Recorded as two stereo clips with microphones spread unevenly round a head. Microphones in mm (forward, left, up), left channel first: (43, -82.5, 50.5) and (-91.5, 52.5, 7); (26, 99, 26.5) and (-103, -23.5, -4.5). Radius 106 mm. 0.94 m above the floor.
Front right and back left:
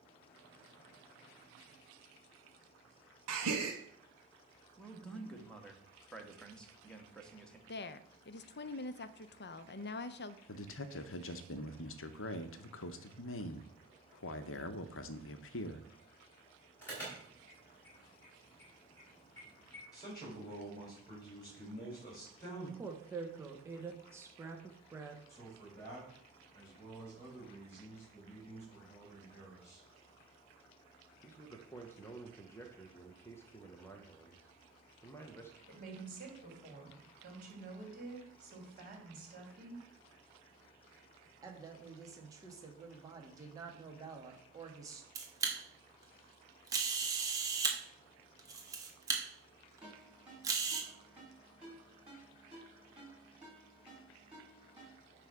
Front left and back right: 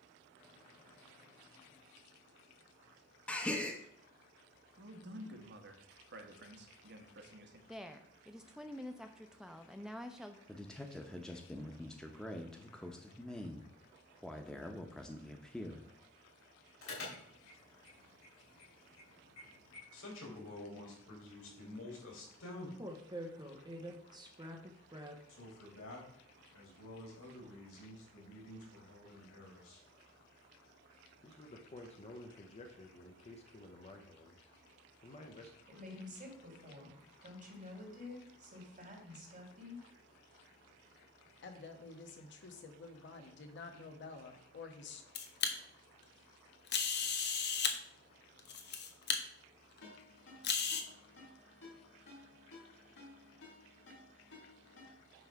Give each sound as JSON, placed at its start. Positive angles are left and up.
{"t": 3.3, "sound": "a gasp", "azimuth_deg": 120, "distance_m": 1.6}
{"t": 4.8, "sound": "a man speaking", "azimuth_deg": -135, "distance_m": 1.3}
{"t": 7.7, "sound": "a woman speaking", "azimuth_deg": -60, "distance_m": 0.5}
{"t": 10.5, "sound": "a man speaking", "azimuth_deg": -50, "distance_m": 0.7}
{"t": 16.8, "sound": "an alarm", "azimuth_deg": 35, "distance_m": 3.0}
{"t": 19.9, "sound": "a man speaking", "azimuth_deg": 30, "distance_m": 3.5}
{"t": 22.8, "sound": "a woman speaking", "azimuth_deg": -170, "distance_m": 1.0}
{"t": 25.3, "sound": "a man speaking", "azimuth_deg": 35, "distance_m": 5.0}
{"t": 31.2, "sound": "a man speaking", "azimuth_deg": 45, "distance_m": 0.8}
{"t": 35.7, "sound": "a woman speaking", "azimuth_deg": 180, "distance_m": 3.5}
{"t": 41.4, "sound": "a woman speaking", "azimuth_deg": 65, "distance_m": 1.3}
{"t": 45.1, "sound": "a camera shutter", "azimuth_deg": 70, "distance_m": 1.1}
{"t": 49.8, "sound": "a ringtone", "azimuth_deg": 50, "distance_m": 4.5}